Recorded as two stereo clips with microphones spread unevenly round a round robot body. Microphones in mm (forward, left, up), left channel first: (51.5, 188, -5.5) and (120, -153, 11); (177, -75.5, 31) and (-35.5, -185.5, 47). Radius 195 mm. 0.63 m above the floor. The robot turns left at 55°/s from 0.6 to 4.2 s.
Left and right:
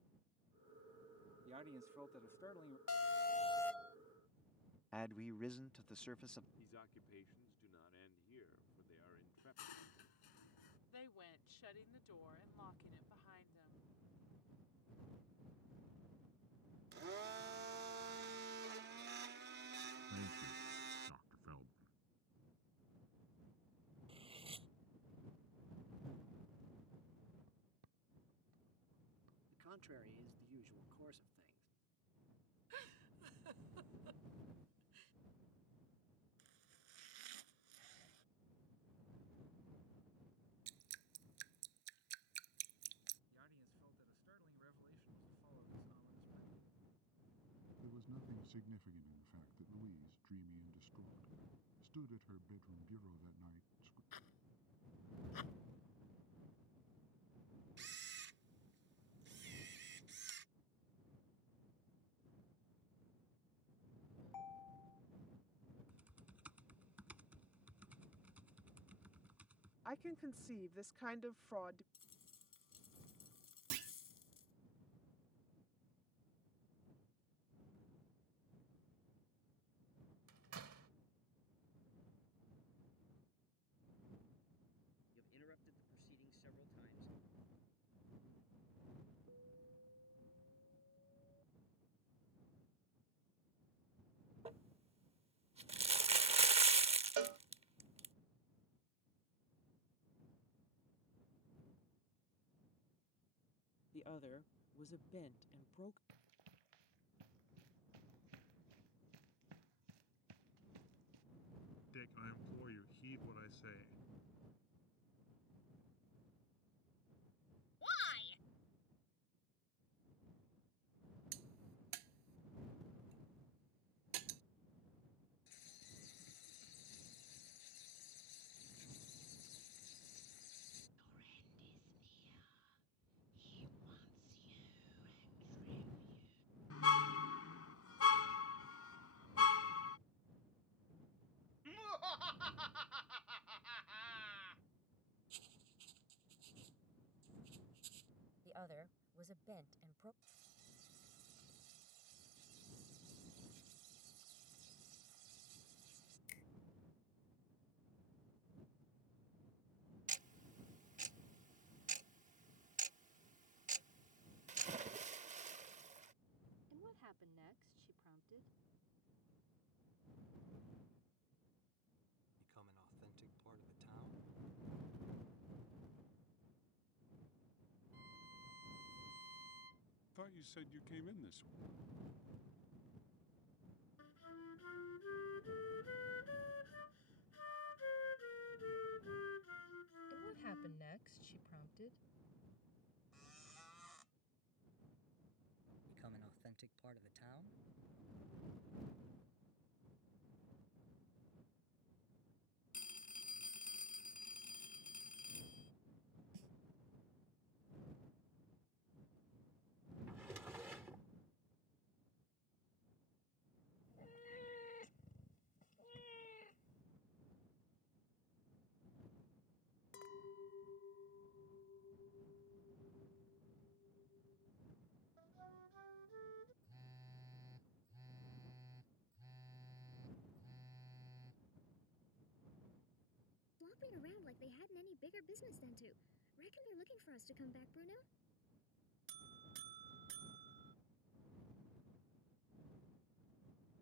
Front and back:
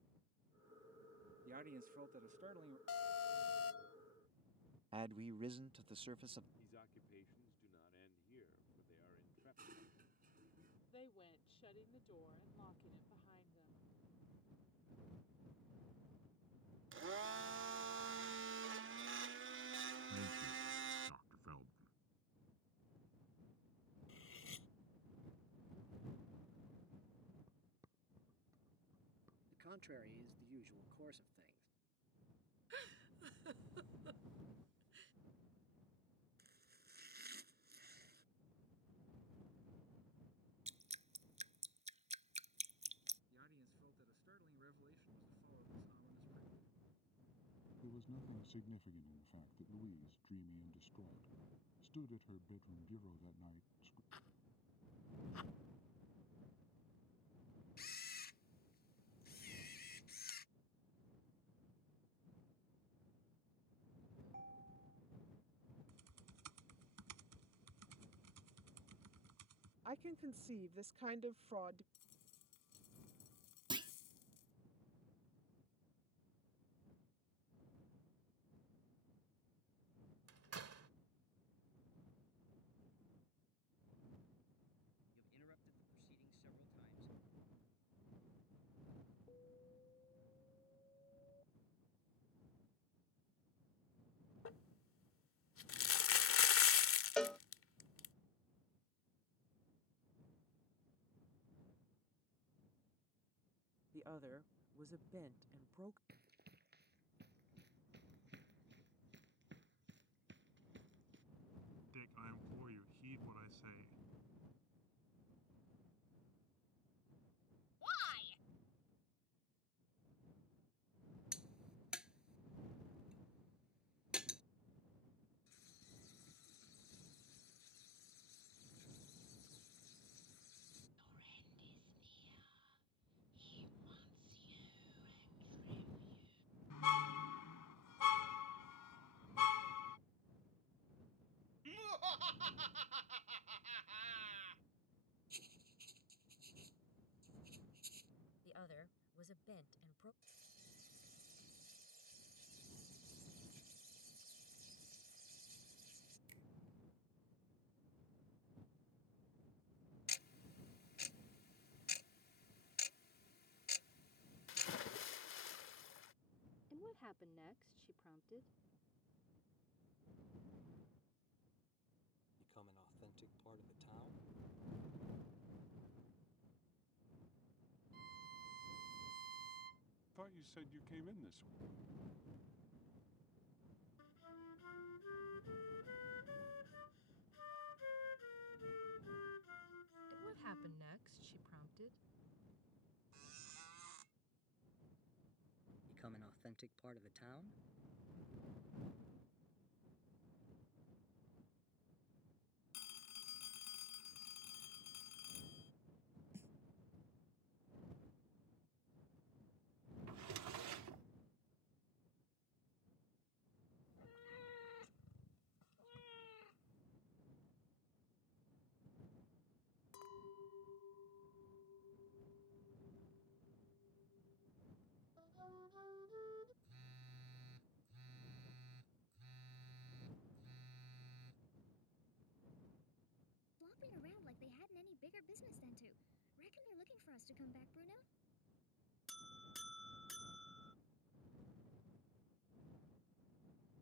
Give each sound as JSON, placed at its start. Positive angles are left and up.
{"t": 1.4, "sound": "a man speaking", "azimuth_deg": -135}
{"t": 2.9, "sound": "an alarm", "azimuth_deg": 60}
{"t": 4.9, "sound": "a man speaking", "azimuth_deg": 175}
{"t": 6.6, "sound": "a man speaking", "azimuth_deg": 65}
{"t": 9.4, "sound": "dishes clattering", "azimuth_deg": 140}
{"t": 10.9, "sound": "a woman speaking", "azimuth_deg": 95}
{"t": 16.9, "sound": "a blender", "azimuth_deg": -135}
{"t": 20.1, "sound": "a man speaking", "azimuth_deg": -135}
{"t": 24.1, "sound": "cutlery clinking", "azimuth_deg": -5}
{"t": 27.5, "sound": "footsteps", "azimuth_deg": -75}
{"t": 29.5, "sound": "a man speaking", "azimuth_deg": -120}
{"t": 32.7, "sound": "a giggle", "azimuth_deg": -115}
{"t": 36.4, "sound": "chopping", "azimuth_deg": -105}
{"t": 40.7, "sound": "dripping", "azimuth_deg": -90}
{"t": 43.3, "sound": "a man speaking", "azimuth_deg": -110}
{"t": 47.8, "sound": "a man speaking", "azimuth_deg": -35}
{"t": 54.1, "sound": "a zipper", "azimuth_deg": 75}
{"t": 57.8, "sound": "a camera shutter", "azimuth_deg": -20}
{"t": 64.2, "sound": "a ringtone", "azimuth_deg": 140}
{"t": 65.9, "sound": "typing on a keyboard", "azimuth_deg": -165}
{"t": 69.8, "sound": "a woman speaking", "azimuth_deg": -175}
{"t": 71.9, "sound": "a dropped coin", "azimuth_deg": 45}
{"t": 73.7, "sound": "a clunk", "azimuth_deg": -80}
{"t": 80.3, "sound": "a door slam", "azimuth_deg": -135}
{"t": 85.1, "sound": "a man speaking", "azimuth_deg": 50}
{"t": 89.3, "sound": "an alarm", "azimuth_deg": -35}
{"t": 94.5, "sound": "crumpling", "azimuth_deg": -5}
{"t": 97.2, "sound": "a cowbell", "azimuth_deg": -60}
{"t": 103.9, "sound": "a woman speaking", "azimuth_deg": 135}
{"t": 106.1, "sound": "running footsteps", "azimuth_deg": -105}
{"t": 111.9, "sound": "a man speaking", "azimuth_deg": 165}
{"t": 117.8, "sound": "a shout", "azimuth_deg": 45}
{"t": 121.3, "sound": "a crack", "azimuth_deg": -65}
{"t": 125.5, "sound": "a bird", "azimuth_deg": 80}
{"t": 131.0, "sound": "whispering", "azimuth_deg": -90}
{"t": 136.7, "sound": "a car horn", "azimuth_deg": 50}
{"t": 141.7, "sound": "laughter", "azimuth_deg": -170}
{"t": 145.3, "sound": "writing", "azimuth_deg": -100}
{"t": 148.4, "sound": "a woman speaking", "azimuth_deg": 5}
{"t": 150.2, "sound": "a bird", "azimuth_deg": -100}
{"t": 156.3, "sound": "a finger snap", "azimuth_deg": 130}
{"t": 160.1, "sound": "ticking", "azimuth_deg": -10}
{"t": 164.5, "sound": "a splash", "azimuth_deg": -10}
{"t": 166.7, "sound": "a woman speaking", "azimuth_deg": -55}
{"t": 172.4, "sound": "a man speaking", "azimuth_deg": -40}
{"t": 177.9, "sound": "a violin", "azimuth_deg": -160}
{"t": 180.2, "sound": "a man speaking", "azimuth_deg": 115}
{"t": 184.0, "sound": "a flute", "azimuth_deg": 50}
{"t": 190.1, "sound": "a woman speaking", "azimuth_deg": 170}
{"t": 193.1, "sound": "a squeak", "azimuth_deg": -170}
{"t": 195.9, "sound": "a man speaking", "azimuth_deg": -65}
{"t": 202.7, "sound": "a phone ringing", "azimuth_deg": 35}
{"t": 206.3, "sound": "a snare drum", "azimuth_deg": -70}
{"t": 210.1, "sound": "a drawer", "azimuth_deg": -165}
{"t": 213.8, "sound": "a cat meowing", "azimuth_deg": 35}
{"t": 219.9, "sound": "a clink", "azimuth_deg": 45}
{"t": 225.2, "sound": "a flute", "azimuth_deg": -80}
{"t": 226.6, "sound": "a phone buzzing", "azimuth_deg": -160}
{"t": 233.6, "sound": "a woman speaking", "azimuth_deg": 45}
{"t": 239.1, "sound": "a buzzer", "azimuth_deg": -60}